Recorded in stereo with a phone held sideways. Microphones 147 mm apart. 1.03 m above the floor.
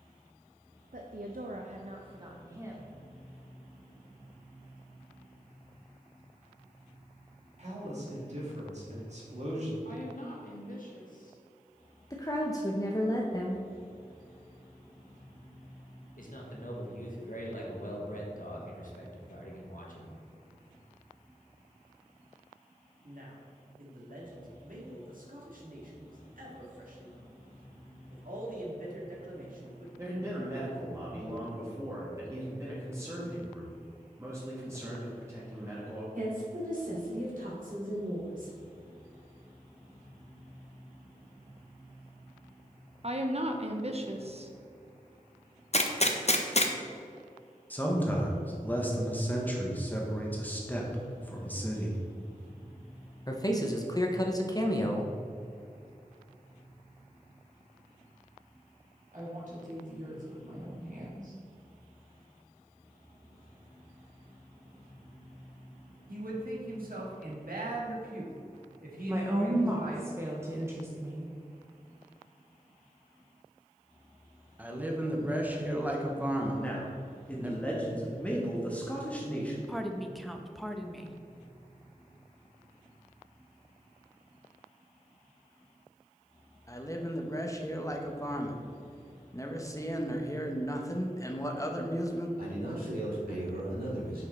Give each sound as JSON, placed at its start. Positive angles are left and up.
{"t": 0.9, "sound": "a woman speaking", "side_deg": -70, "distance_m": 0.6}
{"t": 7.6, "sound": "a man speaking", "side_deg": -50, "distance_m": 2.0}
{"t": 9.8, "sound": "a woman speaking", "side_deg": 65, "distance_m": 1.5}
{"t": 12.1, "sound": "a woman speaking", "side_deg": 25, "distance_m": 0.6}
{"t": 16.2, "sound": "a man speaking", "side_deg": 65, "distance_m": 1.4}
{"t": 23.1, "sound": "a man speaking", "side_deg": -70, "distance_m": 1.8}
{"t": 30.0, "sound": "a man speaking", "side_deg": -20, "distance_m": 1.4}
{"t": 36.1, "sound": "a woman speaking", "side_deg": -70, "distance_m": 2.5}
{"t": 43.0, "sound": "a woman speaking", "side_deg": -45, "distance_m": 0.7}
{"t": 45.7, "sound": "a gunshot", "side_deg": 45, "distance_m": 0.6}
{"t": 47.7, "sound": "a man speaking", "side_deg": 10, "distance_m": 1.3}
{"t": 53.3, "sound": "a man speaking", "side_deg": 25, "distance_m": 0.8}
{"t": 59.1, "sound": "a woman speaking", "side_deg": -60, "distance_m": 2.5}
{"t": 66.1, "sound": "a man speaking", "side_deg": -80, "distance_m": 1.7}
{"t": 69.1, "sound": "a woman speaking", "side_deg": -20, "distance_m": 0.8}
{"t": 74.6, "sound": "a man speaking", "side_deg": -10, "distance_m": 0.9}
{"t": 76.5, "sound": "a man speaking", "side_deg": 10, "distance_m": 1.0}
{"t": 79.7, "sound": "a woman speaking", "side_deg": 0, "distance_m": 0.6}
{"t": 86.7, "sound": "a man speaking", "side_deg": 20, "distance_m": 0.7}
{"t": 92.4, "sound": "a man speaking", "side_deg": -85, "distance_m": 2.5}